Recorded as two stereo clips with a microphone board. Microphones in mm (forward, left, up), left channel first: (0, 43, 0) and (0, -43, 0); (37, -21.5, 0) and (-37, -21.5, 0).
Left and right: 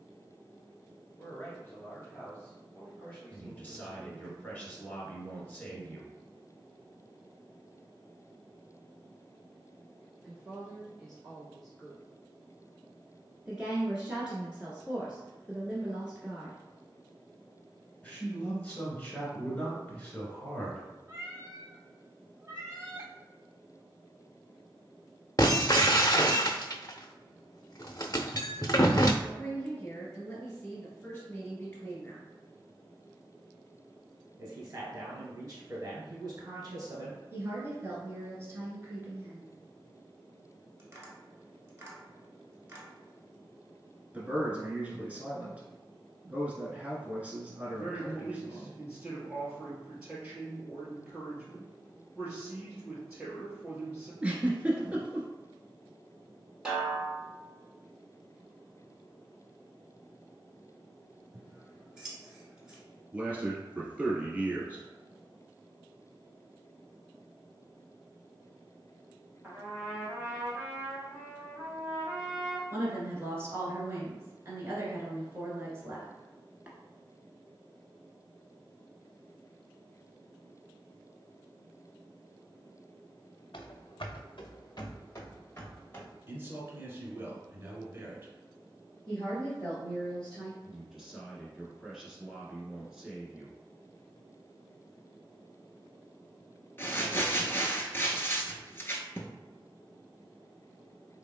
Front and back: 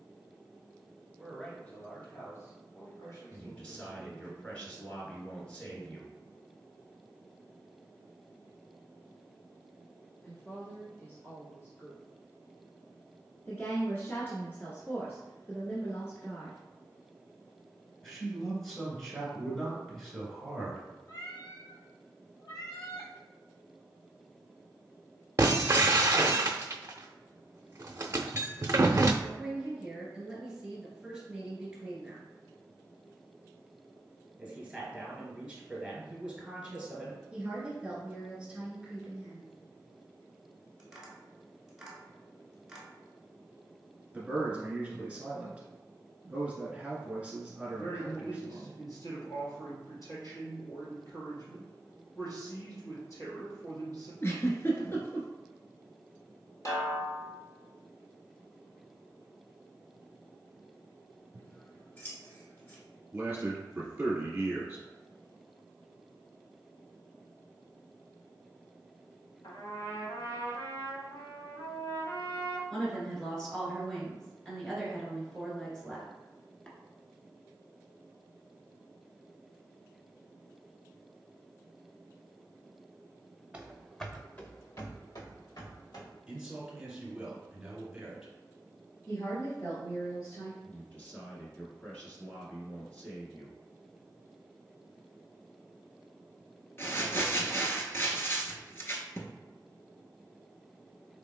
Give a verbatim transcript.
We're renting a large house. What groceries you decide if your precious lobby won't save you. And father is always good. The gang were shouting themselves hoarse for the Limberlost guard. If she loved some chap, it would not be so hard. I'll bring you here and let me see the first meeting between them. As he sat down and reached for them, he was conscious of an... He hardly felt Muriel's tiny creeping hand. The birds are usually silent. Those that have voices utter a kinder song. Instead of offering protection or encouragement, were seized with terror for themselves. Lasted for thirty years. One of them had lost all her wings, and the other had only four legs left. Insult me as you will, and I will bear it. He hardly felt Muriel's tiny... You decide if your precious lobby won't save you.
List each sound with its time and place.
1.2 s a man speaking: 95° left, 1.1 m; by 4.3 s 15° left, 3 m
3.3 s a man speaking: 50° left, 1.3 m
10.2 s a woman speaking: straight ahead, 1.5 m
13.5 s a woman speaking: 20° right, 1.3 m
18.0 s a man speaking: 80° left, 1.7 m
21.1 s a cat meowing: 35° right, 1.2 m
25.4 s breaking glass: 135° left, 0.5 m
29.2 s a woman speaking: 110° left, 1.5 m
34.4 s a man speaking: 110° right, 1.3 m
37.3 s a woman speaking: 115° right, 1.6 m
40.8 s tapping: 105° right, 1.2 m
44.1 s a man speaking: 135° right, 1.1 m
47.7 s a man speaking: 20° right, 1.8 m
54.2 s a giggle: 25° right, 0.7 m
56.6 s a snare drum: 15° right, 1.2 m
61.3 s scissors: 15° right, 1.7 m
63.1 s a man speaking: 150° right, 1.1 m
69.4 s a trumpet: 15° right, 1.8 m
72.7 s a woman speaking: 75° right, 1.4 m
76.7 s tapping: 60° right, 0.8 m
83.5 s running footsteps: 110° left, 0.6 m; by 86.1 s 20° left, 1.6 m
86.3 s a man speaking: 110° right, 1.4 m
89.1 s a woman speaking: 15° left, 1.5 m
90.6 s a man speaking: 10° right, 1.1 m
96.8 s crumpling: 40° left, 0.6 m